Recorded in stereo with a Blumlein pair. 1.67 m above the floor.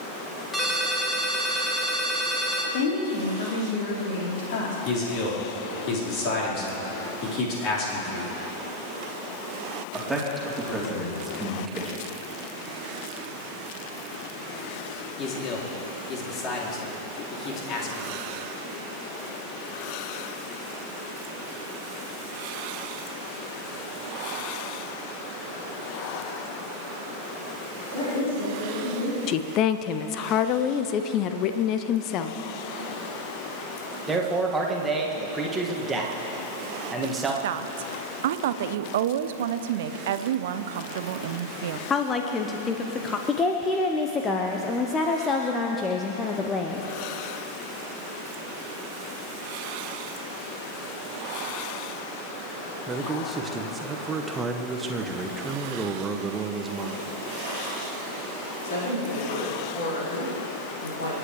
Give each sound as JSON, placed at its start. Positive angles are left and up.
{"t": 0.5, "sound": "a ringtone", "azimuth_deg": 5, "distance_m": 3.5}
{"t": 2.7, "sound": "a woman speaking", "azimuth_deg": 50, "distance_m": 3.5}
{"t": 4.8, "sound": "a man speaking", "azimuth_deg": 40, "distance_m": 4.5}
{"t": 9.9, "sound": "a man speaking", "azimuth_deg": -10, "distance_m": 3.5}
{"t": 15.2, "sound": "a man speaking", "azimuth_deg": 30, "distance_m": 3.0}
{"t": 27.9, "sound": "a woman speaking", "azimuth_deg": 55, "distance_m": 5.5}
{"t": 29.3, "sound": "a woman speaking", "azimuth_deg": 35, "distance_m": 0.7}
{"t": 34.1, "sound": "a man speaking", "azimuth_deg": -15, "distance_m": 2.0}
{"t": 37.4, "sound": "a woman speaking", "azimuth_deg": -55, "distance_m": 0.6}
{"t": 41.9, "sound": "a woman speaking", "azimuth_deg": 20, "distance_m": 1.1}
{"t": 43.3, "sound": "a woman speaking", "azimuth_deg": 20, "distance_m": 1.1}
{"t": 52.9, "sound": "a man speaking", "azimuth_deg": -15, "distance_m": 1.3}
{"t": 58.6, "sound": "a woman speaking", "azimuth_deg": 60, "distance_m": 5.5}